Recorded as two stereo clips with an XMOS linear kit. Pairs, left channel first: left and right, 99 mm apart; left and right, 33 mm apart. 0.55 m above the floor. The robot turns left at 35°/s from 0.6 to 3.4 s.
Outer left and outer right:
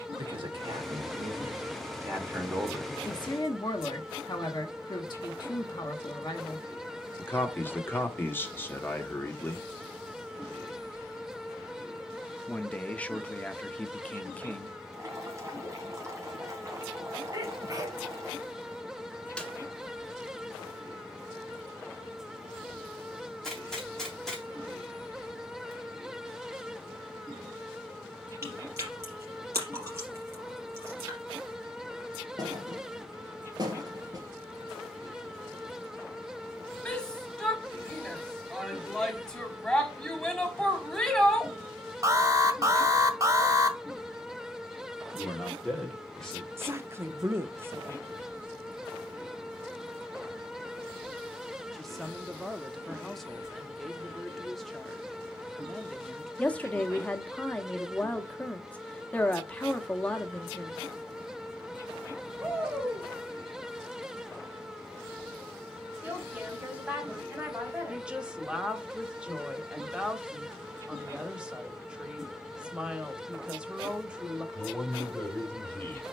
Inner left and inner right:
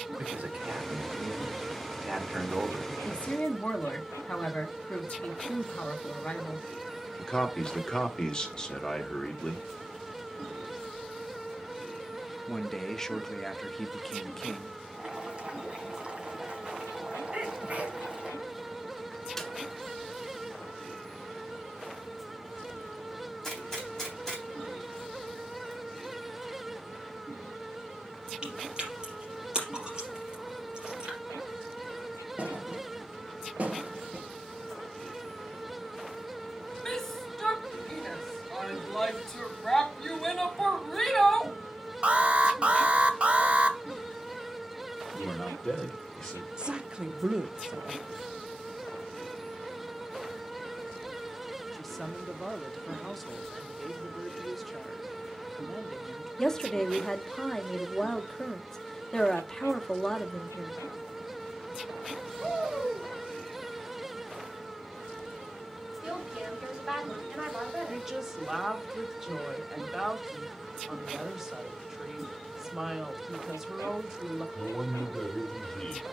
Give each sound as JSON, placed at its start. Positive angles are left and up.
{"t": 0.1, "sound": "a man speaking", "azimuth_deg": -95, "distance_m": 1.8}
{"t": 3.0, "sound": "a woman speaking", "side_deg": 35, "distance_m": 1.5}
{"t": 7.2, "sound": "a man speaking", "side_deg": 25, "distance_m": 1.2}
{"t": 12.5, "sound": "a man speaking", "side_deg": 15, "distance_m": 0.7}
{"t": 14.9, "sound": "boiling", "side_deg": -30, "distance_m": 2.0}
{"t": 17.3, "sound": "a sneeze", "side_deg": -40, "distance_m": 2.0}
{"t": 19.4, "sound": "a snare drum", "side_deg": 10, "distance_m": 1.0}
{"t": 23.4, "sound": "a gunshot", "side_deg": 5, "distance_m": 3.5}
{"t": 28.4, "sound": "chewing", "side_deg": -25, "distance_m": 3.5}
{"t": 32.4, "sound": "a thud", "side_deg": -40, "distance_m": 1.8}
{"t": 36.9, "sound": "a shout", "side_deg": 5, "distance_m": 1.6}
{"t": 42.0, "sound": "an alarm", "side_deg": -35, "distance_m": 1.0}
{"t": 45.1, "sound": "a man speaking", "side_deg": 5, "distance_m": 1.5}
{"t": 46.6, "sound": "a woman speaking", "side_deg": -25, "distance_m": 0.7}
{"t": 51.7, "sound": "a man speaking", "side_deg": 5, "distance_m": 0.8}
{"t": 56.4, "sound": "a woman speaking", "side_deg": 10, "distance_m": 1.0}
{"t": 62.4, "sound": "a shout", "side_deg": -10, "distance_m": 3.0}
{"t": 66.0, "sound": "a woman speaking", "side_deg": -15, "distance_m": 3.0}
{"t": 67.9, "sound": "a woman speaking", "side_deg": -10, "distance_m": 1.1}
{"t": 74.5, "sound": "a man speaking", "side_deg": 20, "distance_m": 1.6}